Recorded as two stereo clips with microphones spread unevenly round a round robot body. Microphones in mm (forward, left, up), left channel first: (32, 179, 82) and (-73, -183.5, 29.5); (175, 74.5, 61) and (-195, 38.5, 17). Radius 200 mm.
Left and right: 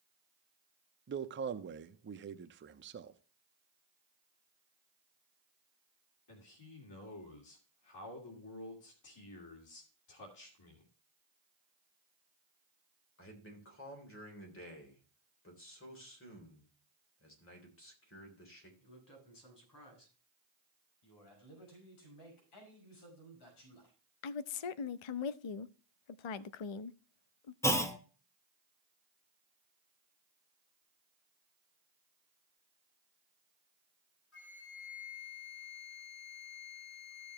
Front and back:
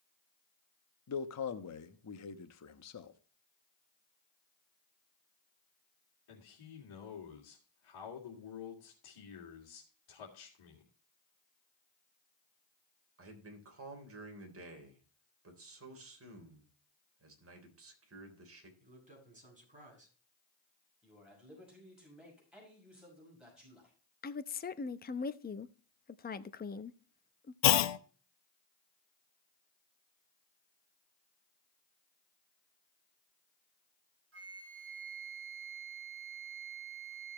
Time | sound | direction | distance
1.1 | a man speaking | 45° right | 0.9 m
6.3 | a man speaking | 30° left | 3 m
13.2 | a man speaking | 135° left | 3.5 m
18.8 | a man speaking | 115° left | 6.5 m
21.0 | a man speaking | 100° left | 5.5 m
24.2 | a woman speaking | 75° left | 0.8 m
27.6 | a clunk | 10° right | 0.8 m
34.3 | a flute | 130° left | 6 m